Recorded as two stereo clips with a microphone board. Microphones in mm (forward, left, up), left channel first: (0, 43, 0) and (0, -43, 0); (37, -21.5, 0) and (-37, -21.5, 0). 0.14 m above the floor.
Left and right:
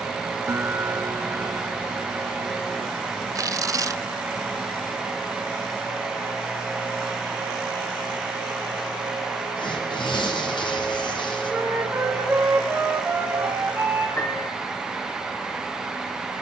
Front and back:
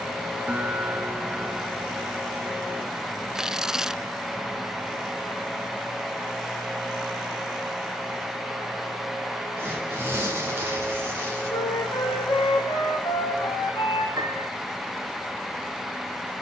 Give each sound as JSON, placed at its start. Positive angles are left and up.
{"t": 0.5, "sound": "a guitar", "azimuth_deg": -125, "distance_m": 1.7}
{"t": 3.4, "sound": "tearing paper", "azimuth_deg": -100, "distance_m": 0.5}
{"t": 9.6, "sound": "tearing paper", "azimuth_deg": 120, "distance_m": 8.0}
{"t": 11.5, "sound": "a flute", "azimuth_deg": -20, "distance_m": 6.5}
{"t": 14.2, "sound": "a piano", "azimuth_deg": 140, "distance_m": 5.5}